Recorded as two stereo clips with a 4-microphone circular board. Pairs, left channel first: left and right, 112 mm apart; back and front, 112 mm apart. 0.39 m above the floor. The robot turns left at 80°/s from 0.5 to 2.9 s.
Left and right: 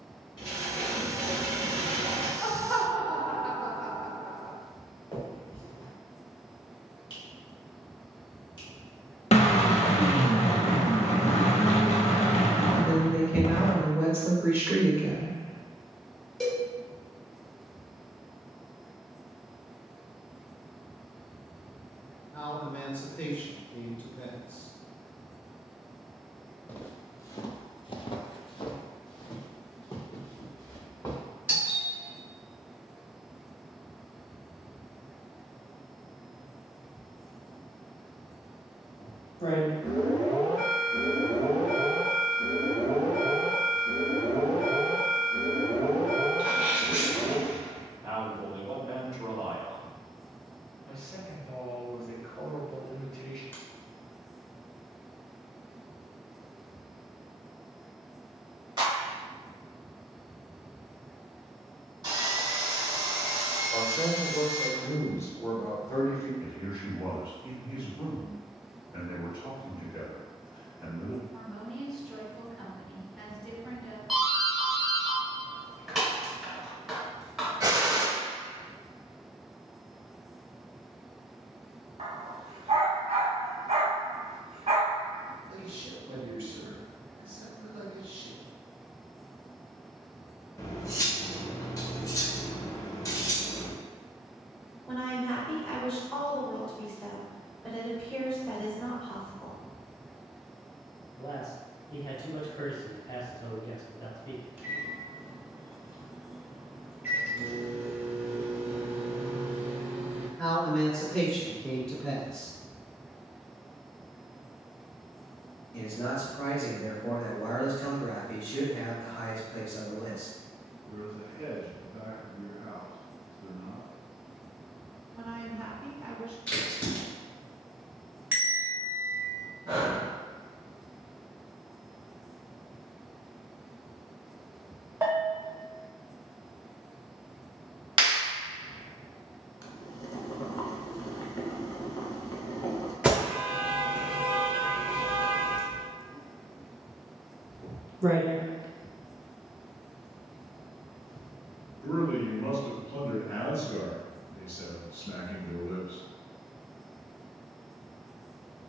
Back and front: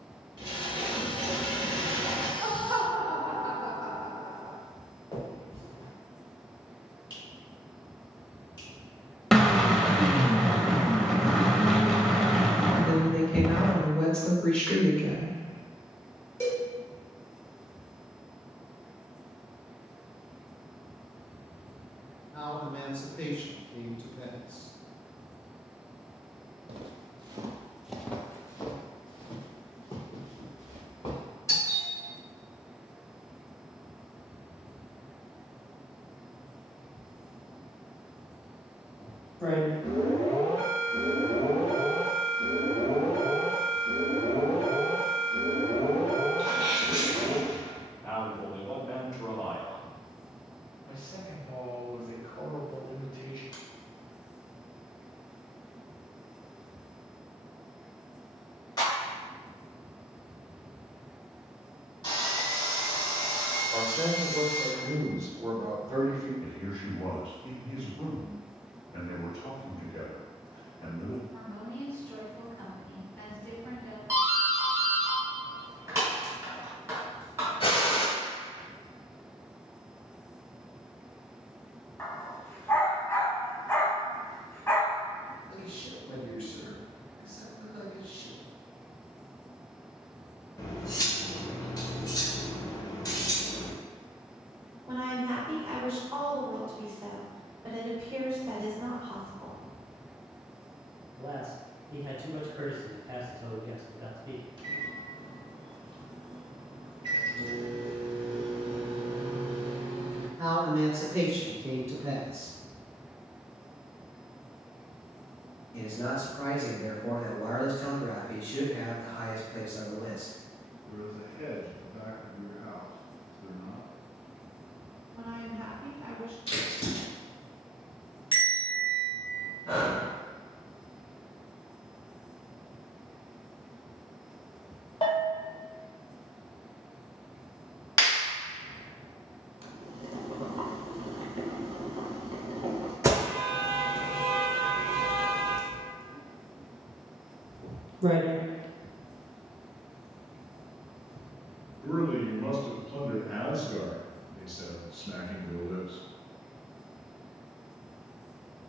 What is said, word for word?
And then when they came out on the wet, slippery street again. How emancipation came to Venice. Right. Now with only one man to rely on. The second ball was a colorable imitation. Roxanne looked at Luz for about thirty feet. And here she was, in his room, and they were talking together. And Luz... Harmonious, joyful company, as different as... Like a ship, my dear sir. Exactly like a ship. When I am happy, I wish all the world to be sad, but it appears that is not possible. Alas, he had too much courtesy to pass his vote yes without speaking. How emancipation came to Venice. It is not surprising, therefore, that wireless telegraphy should have the highest place on the list. There is a hedge at the back of your house, is there not? When I am happy, I wish... Right. Surely you must have plundered Asgard, they said, smacking their lips.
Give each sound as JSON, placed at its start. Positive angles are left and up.
{"t": 0.4, "sound": "dishes clattering", "azimuth_deg": 45, "distance_m": 1.8}
{"t": 2.4, "sound": "laughter", "azimuth_deg": 50, "distance_m": 0.8}
{"t": 5.1, "sound": "a finger snap", "azimuth_deg": 135, "distance_m": 1.3}
{"t": 9.3, "sound": "a drill", "azimuth_deg": 95, "distance_m": 0.5}
{"t": 12.7, "sound": "a woman speaking", "azimuth_deg": -115, "distance_m": 0.8}
{"t": 16.4, "sound": "a cowbell", "azimuth_deg": 165, "distance_m": 1.1}
{"t": 22.3, "sound": "a man speaking", "azimuth_deg": 130, "distance_m": 0.8}
{"t": 26.7, "sound": "footsteps", "azimuth_deg": 15, "distance_m": 0.7}
{"t": 31.5, "sound": "a doorbell", "azimuth_deg": -150, "distance_m": 1.7}
{"t": 37.0, "sound": "writing", "azimuth_deg": 105, "distance_m": 1.3}
{"t": 39.8, "sound": "an alarm", "azimuth_deg": 180, "distance_m": 1.9}
{"t": 46.4, "sound": "a sneeze", "azimuth_deg": -25, "distance_m": 1.0}
{"t": 48.0, "sound": "a man speaking", "azimuth_deg": -135, "distance_m": 1.9}
{"t": 50.9, "sound": "a man speaking", "azimuth_deg": 175, "distance_m": 1.3}
{"t": 53.5, "sound": "a finger snap", "azimuth_deg": 150, "distance_m": 0.9}
{"t": 58.8, "sound": "a clap", "azimuth_deg": -135, "distance_m": 1.3}
{"t": 62.0, "sound": "sawing", "azimuth_deg": -140, "distance_m": 2.0}
{"t": 63.7, "sound": "a man speaking", "azimuth_deg": 45, "distance_m": 0.9}
{"t": 66.4, "sound": "a man speaking", "azimuth_deg": -165, "distance_m": 2.0}
{"t": 71.3, "sound": "a woman speaking", "azimuth_deg": 170, "distance_m": 1.0}
{"t": 74.1, "sound": "a doorbell", "azimuth_deg": -5, "distance_m": 1.3}
{"t": 77.6, "sound": "a gunshot", "azimuth_deg": -145, "distance_m": 0.6}
{"t": 82.0, "sound": "a dog barking", "azimuth_deg": -110, "distance_m": 0.6}
{"t": 85.5, "sound": "a man speaking", "azimuth_deg": -115, "distance_m": 1.5}
{"t": 90.6, "sound": "cutlery clinking", "azimuth_deg": 135, "distance_m": 0.6}
{"t": 94.9, "sound": "a woman speaking", "azimuth_deg": 20, "distance_m": 1.1}
{"t": 101.2, "sound": "a man speaking", "azimuth_deg": 60, "distance_m": 1.3}
{"t": 104.6, "sound": "a microwave", "azimuth_deg": -25, "distance_m": 0.8}
{"t": 110.4, "sound": "a man speaking", "azimuth_deg": 20, "distance_m": 0.8}
{"t": 115.7, "sound": "a man speaking", "azimuth_deg": 145, "distance_m": 1.3}
{"t": 120.8, "sound": "a man speaking", "azimuth_deg": -115, "distance_m": 2.0}
{"t": 125.2, "sound": "a woman speaking", "azimuth_deg": -40, "distance_m": 0.8}
{"t": 126.5, "sound": "a crack", "azimuth_deg": 165, "distance_m": 1.9}
{"t": 128.3, "sound": "a bell", "azimuth_deg": -165, "distance_m": 1.0}
{"t": 129.7, "sound": "breathing", "azimuth_deg": -120, "distance_m": 1.4}
{"t": 135.0, "sound": "a bell", "azimuth_deg": -155, "distance_m": 0.6}
{"t": 138.0, "sound": "a clap", "azimuth_deg": -125, "distance_m": 1.5}
{"t": 139.6, "sound": "boiling", "azimuth_deg": 40, "distance_m": 0.8}
{"t": 143.0, "sound": "an alarm", "azimuth_deg": -25, "distance_m": 0.7}
{"t": 145.7, "sound": "writing", "azimuth_deg": -25, "distance_m": 0.6}
{"t": 151.8, "sound": "a man speaking", "azimuth_deg": 95, "distance_m": 1.3}